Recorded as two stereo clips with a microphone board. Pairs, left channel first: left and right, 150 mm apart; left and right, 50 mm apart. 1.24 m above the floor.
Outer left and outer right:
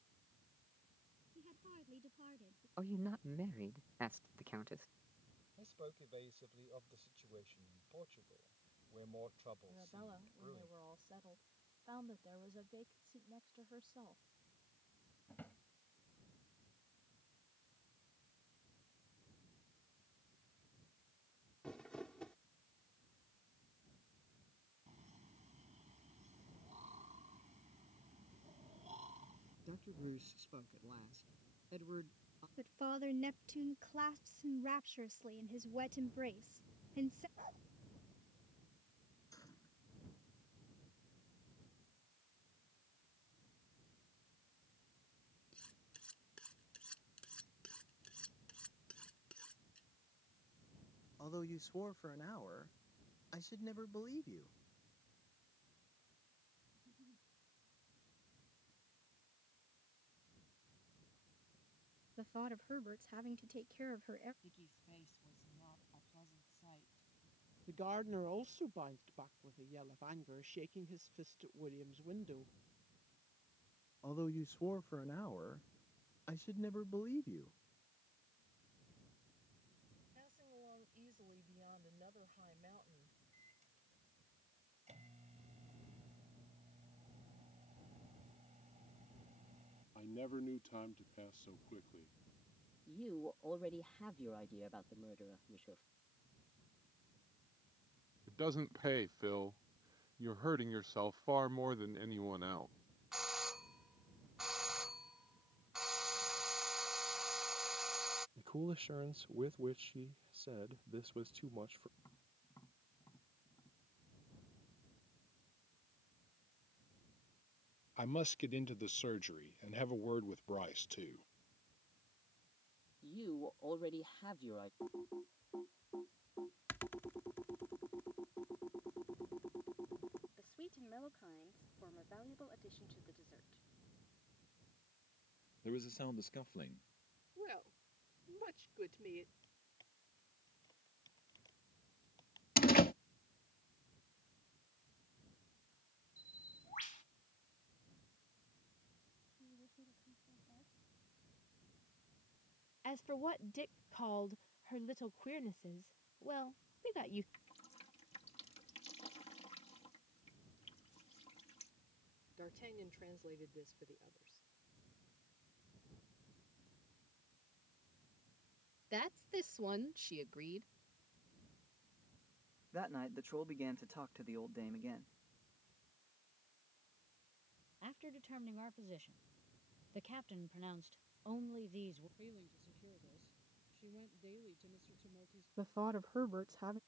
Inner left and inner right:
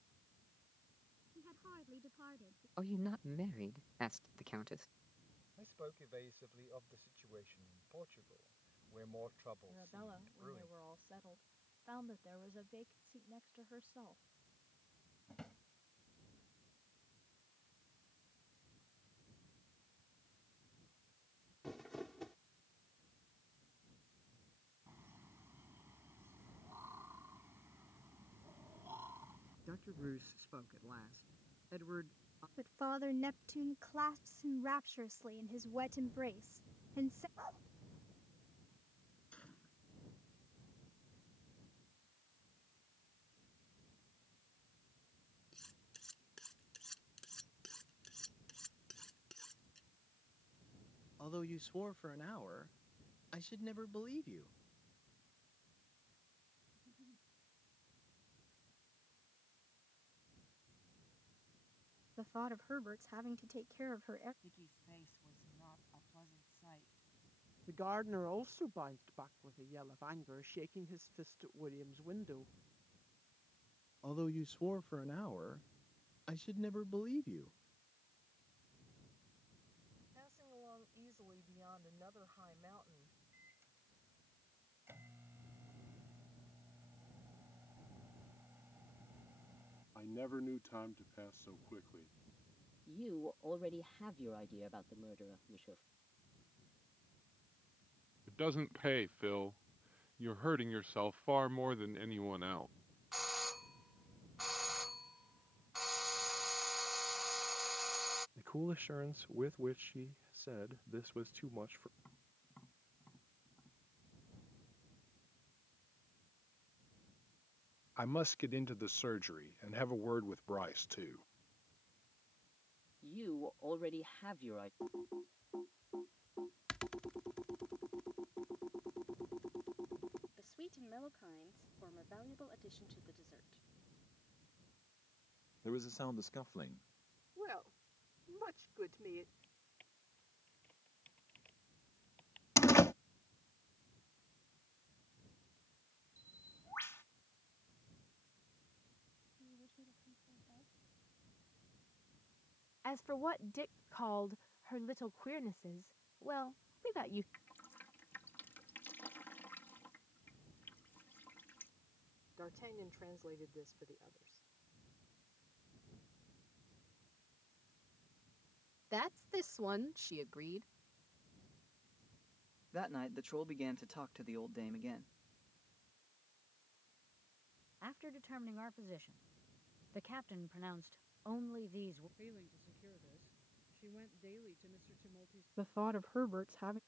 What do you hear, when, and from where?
1.4 s a woman speaking: 55° right (ahead or behind)
2.8 s a man speaking: 15° right (ahead or behind)
5.6 s a man speaking: 45° right (ahead or behind)
9.7 s a woman speaking: 30° right (ahead or behind)
15.3 s a drawer: 10° left (ahead or behind)
21.6 s crumpling: 5° left (ahead or behind)
24.9 s laughter: 50° right (ahead or behind)
29.7 s a man speaking: 45° right (ahead or behind)
32.6 s a woman speaking: 60° right (ahead or behind)
37.4 s a dog barking: 60° right (ahead or behind)
39.3 s a gunshot: 25° left (ahead or behind)
45.5 s cutlery clinking: 5° left (ahead or behind)
51.2 s a man speaking: 20° left (ahead or behind)
56.7 s a giggle: 55° right (ahead or behind)
62.2 s a woman speaking: 70° right (ahead or behind)
64.4 s a woman speaking: 45° left (ahead or behind)
67.7 s a woman speaking: 55° right (ahead or behind)
74.0 s a man speaking: 15° left (ahead or behind)
80.2 s a woman speaking: 65° right (ahead or behind)
83.3 s a microwave: 50° right (ahead or behind)
90.0 s a man speaking: 60° left (ahead or behind)
92.9 s a woman speaking: 5° left (ahead or behind)
98.3 s a man speaking: 25° right (ahead or behind)
103.1 s a doorbell: centre (ahead or behind)
108.4 s a man speaking: 40° right (ahead or behind)
112.0 s tapping: 25° left (ahead or behind)
118.0 s a man speaking: 55° left (ahead or behind)
123.0 s a woman speaking: 30° left (ahead or behind)
124.8 s typing on a keyboard: 15° left (ahead or behind)
130.4 s a woman speaking: 10° left (ahead or behind)
135.6 s a man speaking: 80° left
137.4 s a woman speaking: 75° right (ahead or behind)
139.4 s typing on a keyboard: 25° left (ahead or behind)
142.6 s a door slam: 80° left
146.2 s a bird: 55° left (ahead or behind)
149.4 s a woman speaking: 20° left (ahead or behind)
152.8 s a woman speaking: 55° left (ahead or behind)
157.3 s dripping: 45° left (ahead or behind)
162.4 s a woman speaking: 85° right
168.9 s a woman speaking: 65° right (ahead or behind)
172.7 s a man speaking: 15° right (ahead or behind)
177.8 s a man speaking: 50° right (ahead or behind)
182.2 s a woman speaking: 40° right (ahead or behind)
185.6 s a woman speaking: 25° right (ahead or behind)